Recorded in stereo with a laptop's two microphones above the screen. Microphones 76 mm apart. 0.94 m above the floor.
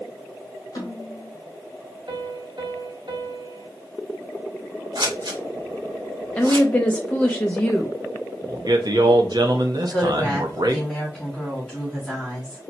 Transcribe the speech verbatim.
And we have been as foolish as you. We'll get the old gentleman this time. The American girl drew his eyes.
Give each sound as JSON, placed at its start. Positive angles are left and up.
{"t": 0.8, "sound": "a snare drum", "side_deg": 50, "distance_m": 1.8}
{"t": 2.1, "sound": "a piano", "side_deg": -80, "distance_m": 1.5}
{"t": 5.0, "sound": "scissors", "side_deg": -65, "distance_m": 1.4}
{"t": 6.4, "sound": "a woman speaking", "side_deg": 15, "distance_m": 0.7}
{"t": 8.4, "sound": "a man speaking", "side_deg": -60, "distance_m": 0.9}
{"t": 9.8, "sound": "a woman speaking", "side_deg": 10, "distance_m": 2.0}